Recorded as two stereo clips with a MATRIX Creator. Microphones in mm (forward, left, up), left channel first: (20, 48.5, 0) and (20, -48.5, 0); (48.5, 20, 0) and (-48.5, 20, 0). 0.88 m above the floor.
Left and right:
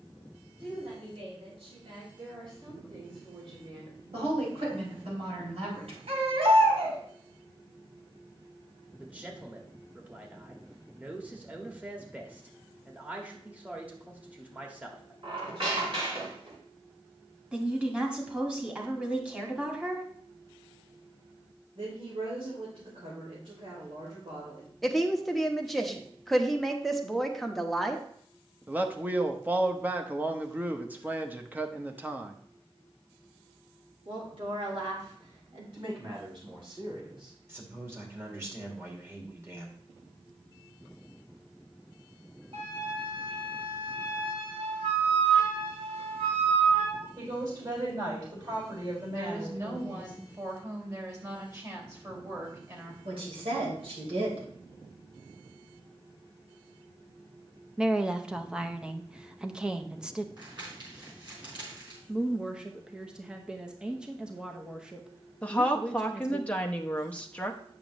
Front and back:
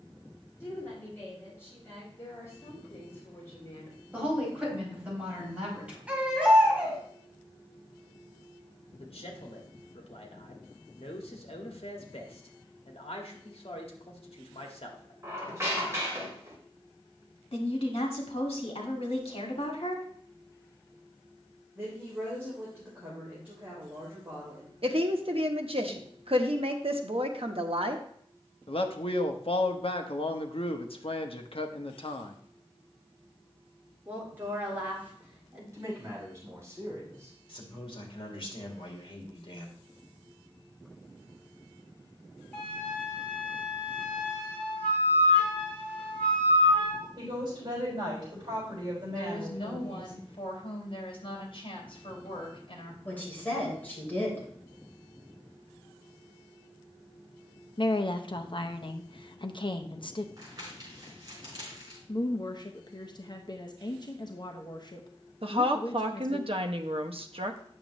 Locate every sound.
0.6 s a woman speaking: 65° right, 5 m
2.2 s a woman speaking: 60° right, 3.5 m
4.1 s a woman speaking: 105° right, 4.5 m
6.1 s a baby crying: 105° right, 2 m
9.0 s a man speaking: 15° right, 1.6 m
15.2 s a squeak: 120° right, 2.5 m
17.5 s a woman speaking: 10° right, 1.9 m
21.8 s a woman speaking: 105° right, 3.5 m
24.8 s a woman speaking: straight behind, 1.0 m
28.7 s a man speaking: 15° right, 0.9 m
34.0 s a woman speaking: 110° right, 3 m
35.7 s a man speaking: 120° right, 4 m
37.5 s a man speaking: 25° right, 2 m
42.5 s a flute: 70° right, 2.5 m
47.2 s a woman speaking: 135° right, 4.5 m
49.1 s a woman speaking: 35° right, 3 m
53.0 s a woman speaking: 75° right, 3.5 m
57.8 s a woman speaking: 10° right, 0.7 m
60.4 s crumpling: 130° right, 4 m
62.1 s a woman speaking: 10° right, 0.8 m
65.4 s a woman speaking: 165° left, 0.7 m